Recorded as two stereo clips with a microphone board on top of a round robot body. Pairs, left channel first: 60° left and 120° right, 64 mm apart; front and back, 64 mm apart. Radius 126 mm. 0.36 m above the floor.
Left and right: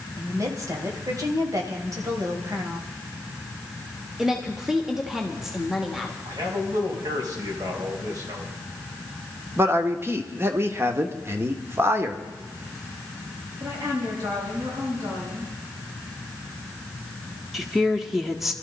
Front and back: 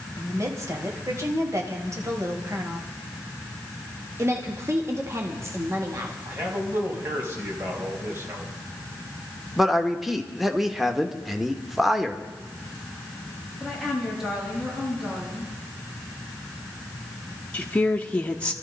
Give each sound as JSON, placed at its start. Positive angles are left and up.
{"t": 0.2, "sound": "a woman speaking", "azimuth_deg": -145, "distance_m": 2.5}
{"t": 4.2, "sound": "a woman speaking", "azimuth_deg": 160, "distance_m": 1.6}
{"t": 6.2, "sound": "a man speaking", "azimuth_deg": -135, "distance_m": 4.0}
{"t": 9.6, "sound": "a man speaking", "azimuth_deg": -95, "distance_m": 1.3}
{"t": 13.6, "sound": "a woman speaking", "azimuth_deg": -95, "distance_m": 7.0}
{"t": 17.5, "sound": "a woman speaking", "azimuth_deg": -40, "distance_m": 1.0}